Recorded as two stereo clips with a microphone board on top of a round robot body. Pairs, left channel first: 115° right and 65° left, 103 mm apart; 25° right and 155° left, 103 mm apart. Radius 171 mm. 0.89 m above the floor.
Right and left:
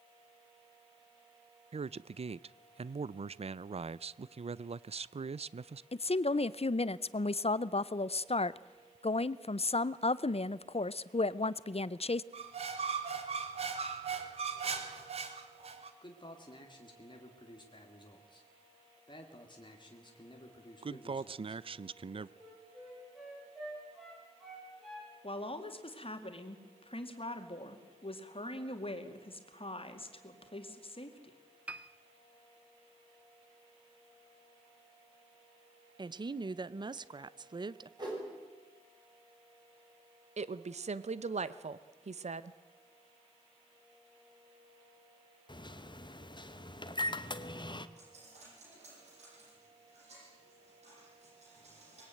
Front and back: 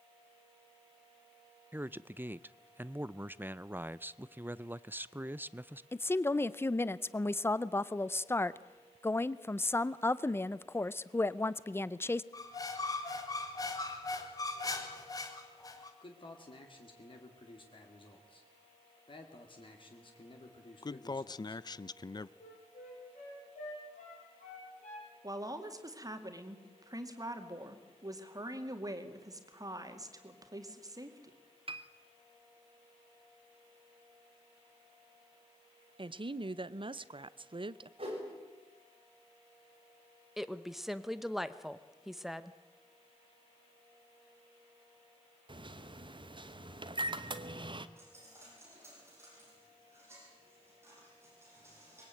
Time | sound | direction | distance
1.7 | a man speaking | 85° left | 0.6 m
5.9 | a woman speaking | 90° right | 0.7 m
12.3 | a squeak | 35° left | 1.1 m
16.0 | a man speaking | 65° right | 2 m
20.8 | a man speaking | 30° left | 0.6 m
22.4 | a flute | 20° right | 6.5 m
25.2 | a woman speaking | 145° right | 2.5 m
31.7 | a piano | 145° left | 1.4 m
36.0 | a woman speaking | 115° left | 0.7 m
38.0 | a whoosh | 120° left | 7 m
40.4 | a woman speaking | 70° left | 0.9 m
45.5 | a microwave | 160° right | 1.1 m
48.0 | a dropped coin | 90° left | 8 m